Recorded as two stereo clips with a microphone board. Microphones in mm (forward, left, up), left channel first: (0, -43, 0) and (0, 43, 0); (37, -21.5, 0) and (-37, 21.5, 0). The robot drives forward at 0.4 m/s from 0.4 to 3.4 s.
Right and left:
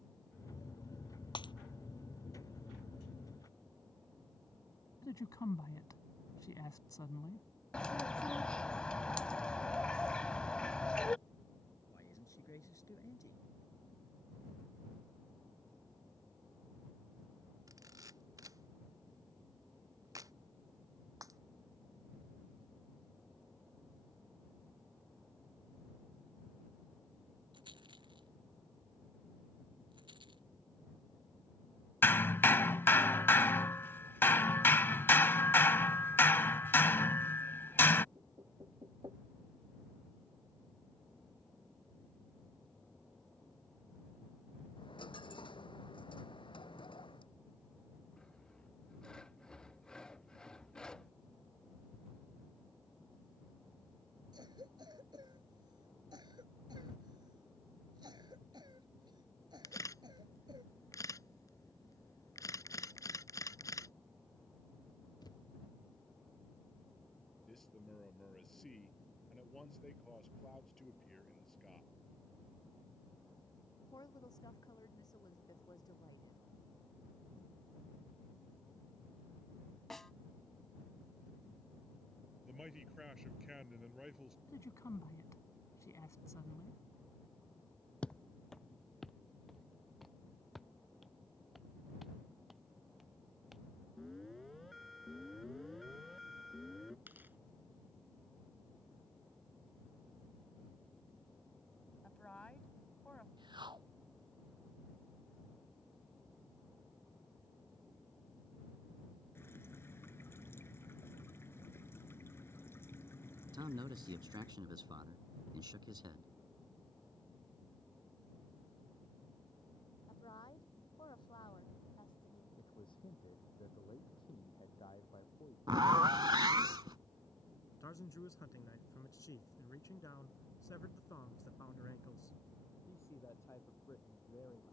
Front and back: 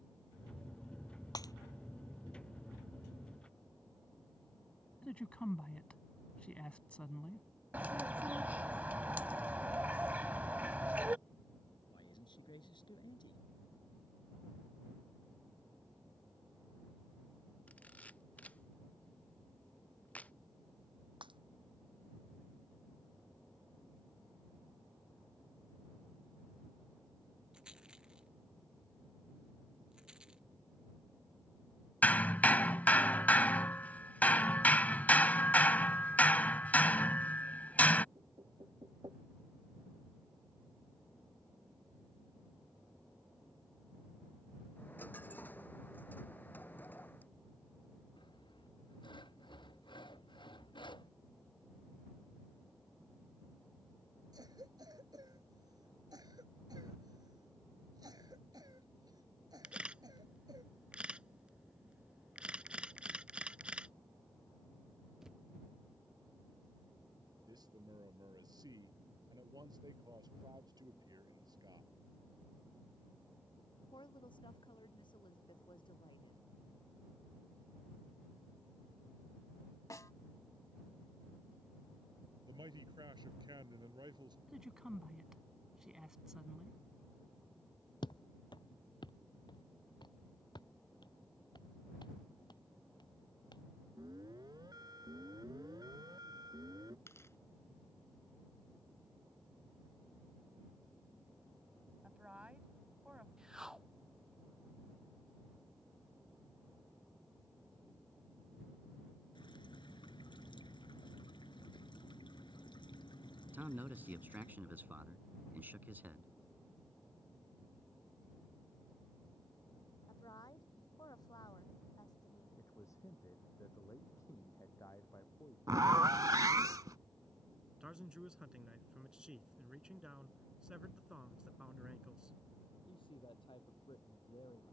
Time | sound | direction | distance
1.4 | breaking glass | 70° right | ?
5.0 | a woman speaking | 100° right | ?
7.7 | a bird | 160° right | ?
11.9 | a man speaking | 45° right | ?
17.7 | a camera shutter | 40° left | ?
21.2 | breaking glass | 135° left | ?
27.5 | a rattle | 70° left | ?
32.0 | hammering | 75° right | ?
38.1 | knocking | 125° left | ?
44.8 | a dropped coin | 100° right | ?
48.2 | sawing | 10° right | ?
54.3 | a cough | 115° left | ?
59.6 | a camera shutter | 135° right | ?
65.2 | a thud | 130° right | ?
67.5 | a man speaking | 175° right | ?
73.9 | a woman speaking | 50° right | ?
79.9 | a snare drum | 5° right | ?
82.5 | a man speaking | 175° left | ?
84.5 | a woman speaking | 130° right | ?
88.0 | footsteps | 15° right | ?
94.0 | an alarm | straight behind | ?
97.1 | tearing paper | 25° left | ?
102.0 | a woman speaking | 150° right | ?
103.4 | a whoosh | 65° left | ?
109.3 | dripping | 30° right | ?
113.5 | a man speaking | 85° left | ?
120.1 | a woman speaking | 70° right | ?
122.6 | a man speaking | 85° right | ?
125.7 | a zipper | 110° left | ?
127.8 | a man speaking | 130° right | ?
132.9 | a man speaking | 35° right | ?